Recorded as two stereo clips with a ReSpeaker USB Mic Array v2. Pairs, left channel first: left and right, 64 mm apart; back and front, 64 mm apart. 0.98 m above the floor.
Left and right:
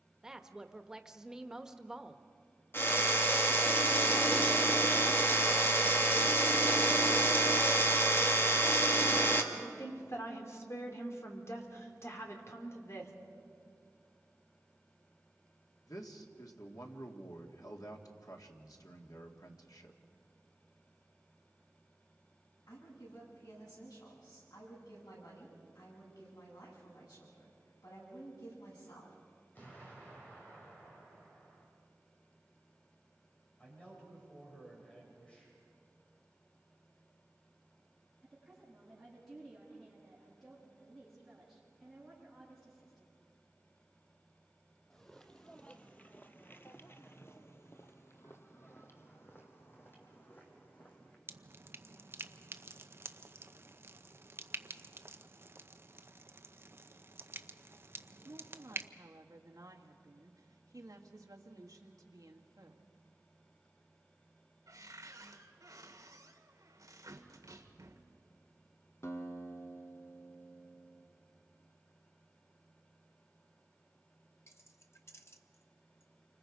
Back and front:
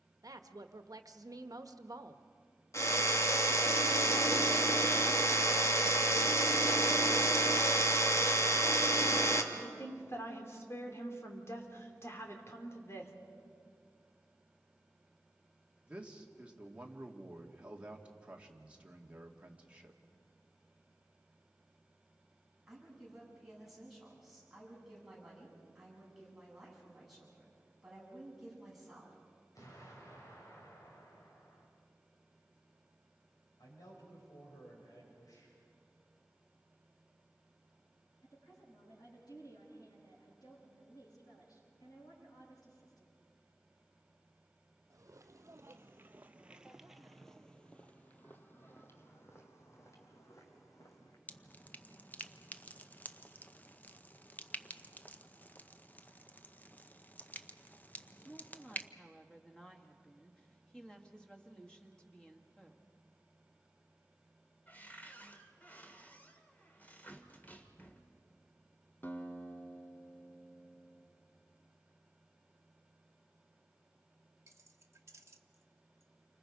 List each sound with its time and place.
0.2 s a woman speaking: 10° right, 1.2 m
2.7 s a drill: 140° left, 1.5 m
9.5 s a woman speaking: 135° left, 3 m
15.8 s a man speaking: 70° left, 2.0 m
22.7 s a woman speaking: 85° left, 8 m
29.6 s an explosion: 150° left, 5 m
33.6 s a man speaking: 160° left, 6 m
38.2 s a woman speaking: 175° left, 10 m
44.9 s footsteps: 10° left, 1.7 m; by 51.2 s 145° left, 3 m
51.3 s dripping: 125° right, 0.6 m
58.2 s a woman speaking: 100° right, 1.9 m
64.7 s a cupboard door: 120° right, 1.6 m
69.0 s a guitar: 125° left, 1.5 m
74.5 s keys jangling: 45° left, 1.1 m